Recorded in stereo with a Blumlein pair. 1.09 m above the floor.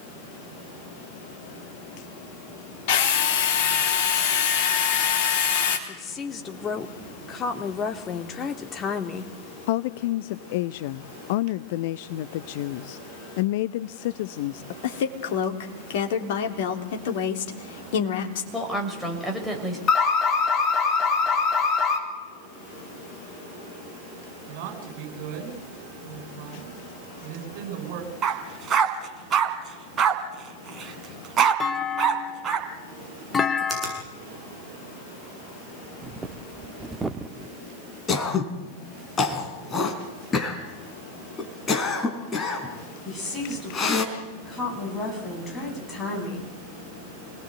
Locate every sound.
2.9 s a drill: 50° left, 3.5 m
5.9 s a woman speaking: 25° left, 2.5 m
9.7 s a woman speaking: 50° left, 0.6 m
14.8 s a woman speaking: 50° left, 3.5 m
18.5 s a woman speaking: 5° right, 6 m
19.9 s an alarm: 25° left, 4 m
24.4 s a woman speaking: 45° right, 10 m
28.2 s a dog barking: 30° right, 3 m
31.6 s a clunk: 15° left, 1.4 m
33.7 s a finger snap: 5° right, 8 m
35.8 s breathing: 15° right, 1.2 m
38.1 s throat clearing: 20° left, 4 m
43.0 s a woman speaking: 15° left, 10 m